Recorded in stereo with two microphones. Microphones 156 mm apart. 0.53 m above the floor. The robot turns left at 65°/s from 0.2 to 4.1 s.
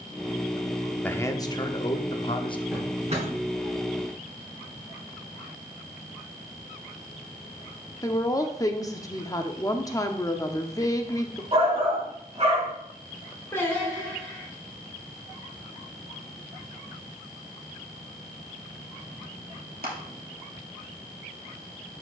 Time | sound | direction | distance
1.0 | a man speaking | 160° left | 0.8 m
2.7 | a drawer | 20° right (ahead or behind) | 3 m
8.0 | a woman speaking | 20° left (ahead or behind) | 0.7 m
11.5 | a shout | 40° right (ahead or behind) | 2 m
13.5 | singing | 15° left (ahead or behind) | 2.0 m
19.8 | crushing | 80° right | 2.5 m